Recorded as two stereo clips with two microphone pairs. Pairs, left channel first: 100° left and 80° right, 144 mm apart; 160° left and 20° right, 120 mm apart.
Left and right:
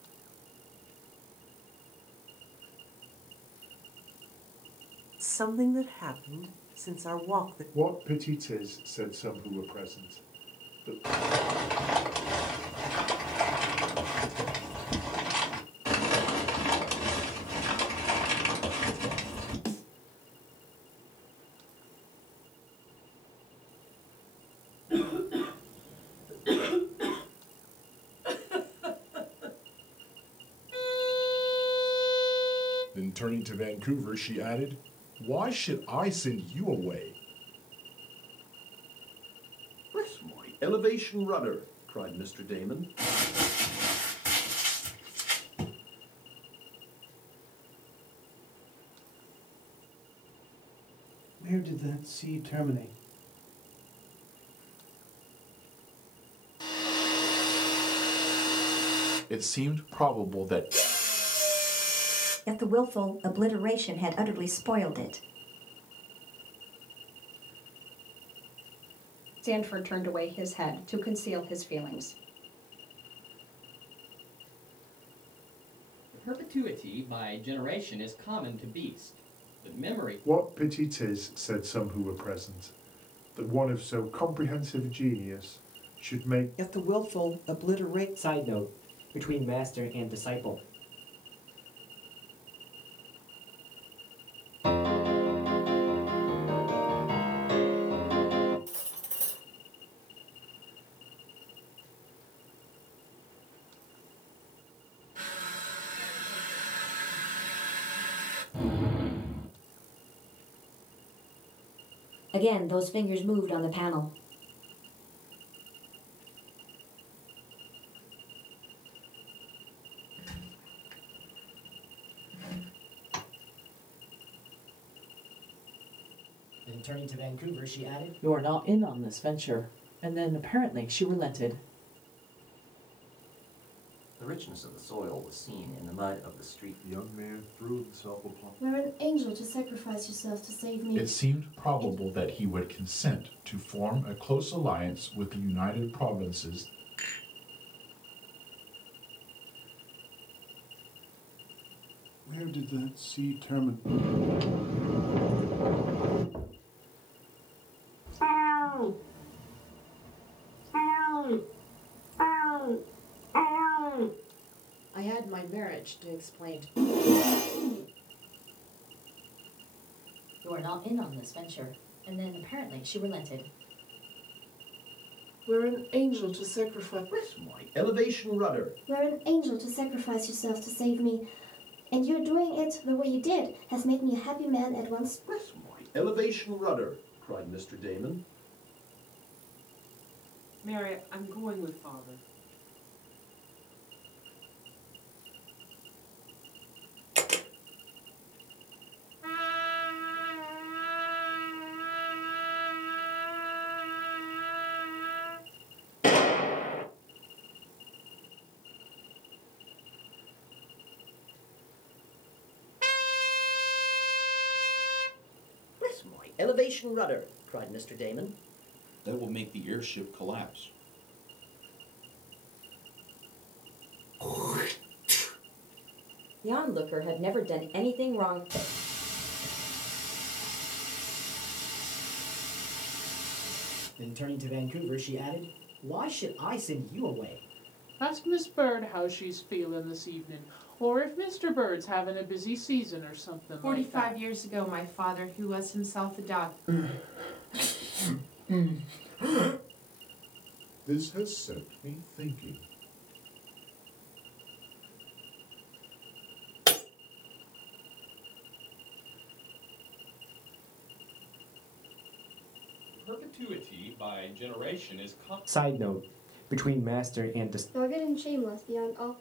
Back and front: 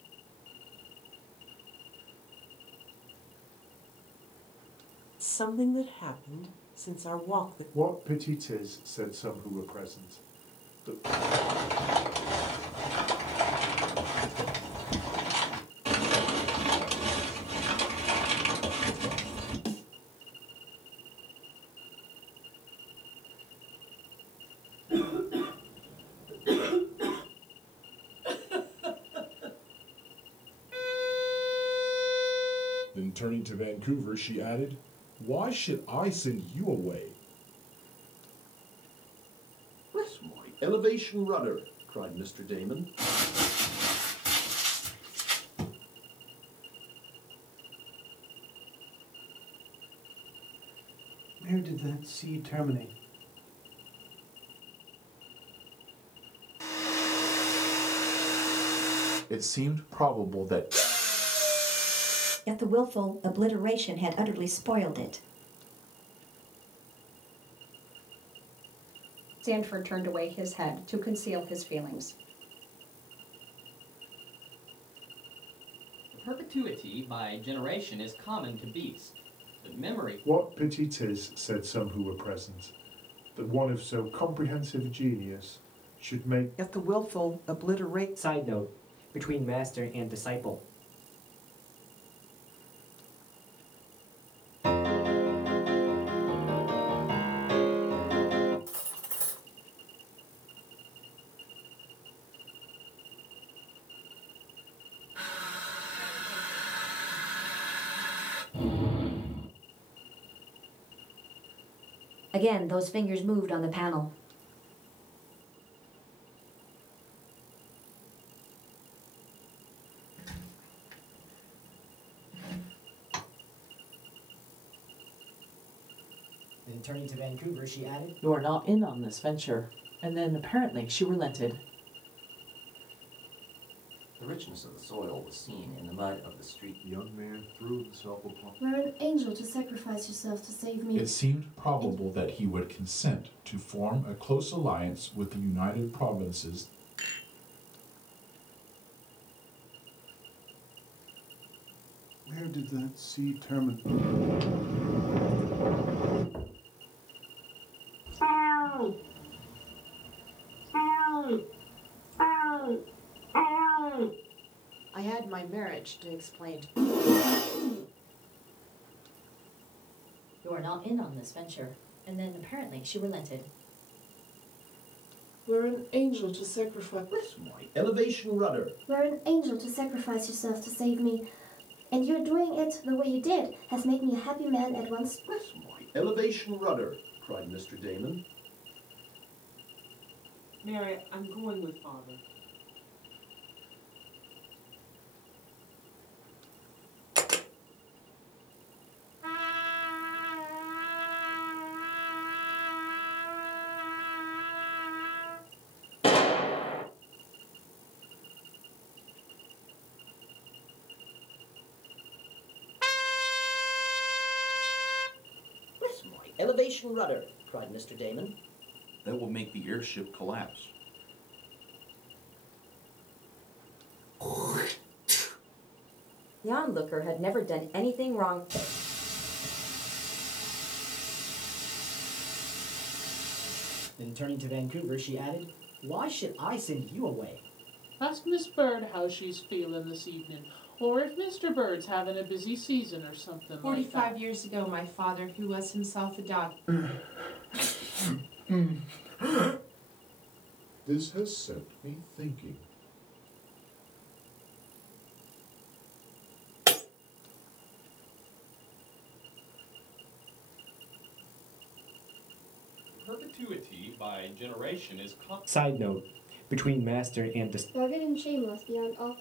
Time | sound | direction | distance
5.2 | a woman speaking | 155° right | 0.6 m
7.7 | a man speaking | 70° right | 1.3 m
11.0 | crumpling | 5° left | 1.3 m
15.8 | crumpling | 15° right | 1.5 m
19.6 | a snare drum | 165° left | 0.6 m
24.9 | a cough | 25° left | 0.6 m
28.2 | a giggle | straight ahead | 1.6 m
30.7 | a violin | 60° left | 0.7 m
32.9 | a man speaking | 175° right | 0.8 m
39.9 | a man speaking | 25° left | 0.8 m
43.0 | crumpling | 5° right | 1.6 m
51.4 | a man speaking | 80° left | 1.2 m
56.6 | a hair dryer | 120° left | 0.5 m
59.3 | a man speaking | 10° left | 0.5 m
60.7 | a drill | 80° left | 0.7 m
62.5 | a woman speaking | 5° right | 0.7 m
69.4 | a woman speaking | 35° left | 0.9 m
76.1 | a man speaking | 85° right | 1.0 m
80.2 | a man speaking | 5° left | 1.0 m
86.6 | a woman speaking | 85° left | 0.5 m
88.2 | a man speaking | 75° left | 0.9 m
94.6 | a piano | 35° right | 1.2 m
98.7 | cutlery clinking | 80° right | 0.7 m
105.2 | crushing | 95° right | 0.7 m
108.5 | a whoosh | 170° right | 1.0 m
112.3 | a woman speaking | 65° left | 0.6 m
120.2 | a squeak | 35° left | 0.9 m
123.1 | tapping | 35° right | 1.1 m
126.7 | a man speaking | 45° left | 1.2 m
128.2 | a woman speaking | 95° right | 0.8 m
134.2 | a man speaking | 15° left | 1.5 m
136.8 | a man speaking | 30° left | 1.0 m
138.6 | a woman speaking | 40° left | 1.3 m
140.9 | a man speaking | 5° left | 1.6 m
147.0 | a rattle | 35° left | 0.5 m
152.3 | a man speaking | 125° left | 0.5 m
153.8 | snoring | 30° right | 0.7 m
156.3 | a thud | 125° right | 0.8 m
158.1 | a cat meowing | 135° left | 0.8 m
164.9 | a woman speaking | 80° left | 0.9 m
166.8 | a zipper | 90° left | 1.4 m
170.4 | a woman speaking | 20° right | 1.2 m
175.5 | a woman speaking | 165° right | 0.6 m
177.1 | a man speaking | straight ahead | 1.7 m
178.9 | a woman speaking | 65° left | 0.9 m
185.3 | a man speaking | 30° left | 1.4 m
190.6 | a woman speaking | 5° left | 1.1 m
197.2 | a camera shutter | 65° right | 0.5 m
199.2 | a trumpet | 40° left | 0.9 m
206.0 | a gunshot | 125° left | 0.7 m
212.8 | a trumpet | 105° right | 0.6 m
215.8 | a man speaking | 130° left | 0.6 m
219.1 | a man speaking | 125° right | 0.7 m
224.2 | throat clearing | 25° left | 1.5 m
226.4 | a woman speaking | 125° right | 0.5 m
228.5 | a running tap | straight ahead | 1.5 m
234.0 | a man speaking | 55° right | 1.1 m
238.0 | a woman speaking | 150° left | 0.5 m
243.6 | a woman speaking | 20° left | 1.0 m
246.7 | crying | 125° right | 0.9 m
250.9 | a man speaking | 30° left | 1.2 m
256.7 | breaking glass | 40° left | 1.4 m
262.9 | a man speaking | 35° right | 1.1 m
265.5 | a man speaking | 15° right | 0.5 m
267.7 | a woman speaking | 175° left | 0.8 m